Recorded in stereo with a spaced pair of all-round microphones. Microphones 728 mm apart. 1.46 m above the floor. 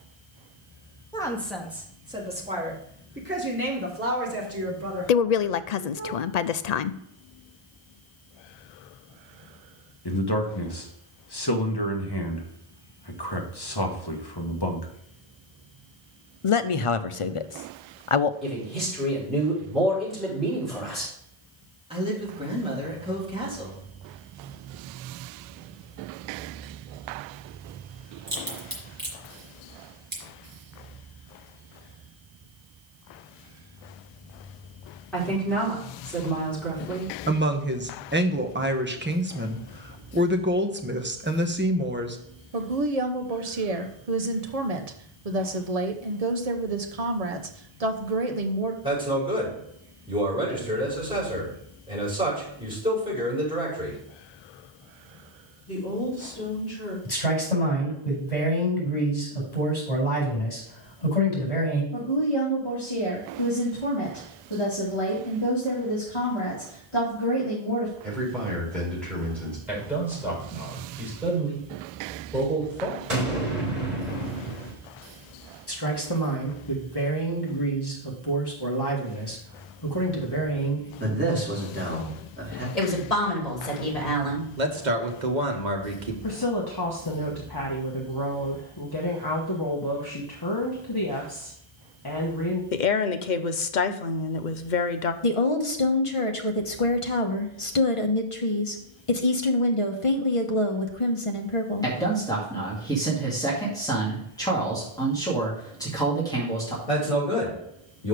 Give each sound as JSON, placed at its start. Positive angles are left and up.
{"t": 1.1, "sound": "a woman speaking", "side_deg": 5, "distance_m": 1.4}
{"t": 5.1, "sound": "a woman speaking", "side_deg": 65, "distance_m": 0.6}
{"t": 10.1, "sound": "a man speaking", "side_deg": 35, "distance_m": 1.3}
{"t": 16.4, "sound": "a man speaking", "side_deg": 50, "distance_m": 0.6}
{"t": 18.4, "sound": "a man speaking", "side_deg": 0, "distance_m": 5.0}
{"t": 21.9, "sound": "a man speaking", "side_deg": -5, "distance_m": 3.0}
{"t": 28.3, "sound": "a crack", "side_deg": -30, "distance_m": 3.5}
{"t": 35.1, "sound": "a woman speaking", "side_deg": 0, "distance_m": 5.0}
{"t": 37.3, "sound": "a woman speaking", "side_deg": -15, "distance_m": 0.9}
{"t": 42.5, "sound": "a woman speaking", "side_deg": -55, "distance_m": 1.1}
{"t": 48.8, "sound": "a man speaking", "side_deg": -5, "distance_m": 5.0}
{"t": 55.7, "sound": "a woman speaking", "side_deg": 20, "distance_m": 4.5}
{"t": 57.0, "sound": "a man speaking", "side_deg": 50, "distance_m": 4.5}
{"t": 61.9, "sound": "a woman speaking", "side_deg": 40, "distance_m": 2.5}
{"t": 68.0, "sound": "a man speaking", "side_deg": 0, "distance_m": 4.0}
{"t": 69.7, "sound": "a man speaking", "side_deg": -5, "distance_m": 5.0}
{"t": 71.2, "sound": "a man speaking", "side_deg": 0, "distance_m": 5.0}
{"t": 73.1, "sound": "an explosion", "side_deg": -55, "distance_m": 3.0}
{"t": 75.7, "sound": "a man speaking", "side_deg": 30, "distance_m": 2.0}
{"t": 81.0, "sound": "a man speaking", "side_deg": -15, "distance_m": 4.0}
{"t": 82.8, "sound": "a woman speaking", "side_deg": 55, "distance_m": 2.5}
{"t": 84.6, "sound": "a man speaking", "side_deg": -75, "distance_m": 1.4}
{"t": 86.2, "sound": "a woman speaking", "side_deg": 30, "distance_m": 1.2}
{"t": 92.7, "sound": "a woman speaking", "side_deg": 85, "distance_m": 0.9}
{"t": 95.2, "sound": "a woman speaking", "side_deg": 45, "distance_m": 1.1}
{"t": 101.8, "sound": "a man speaking", "side_deg": 5, "distance_m": 2.0}
{"t": 106.9, "sound": "a man speaking", "side_deg": 50, "distance_m": 3.0}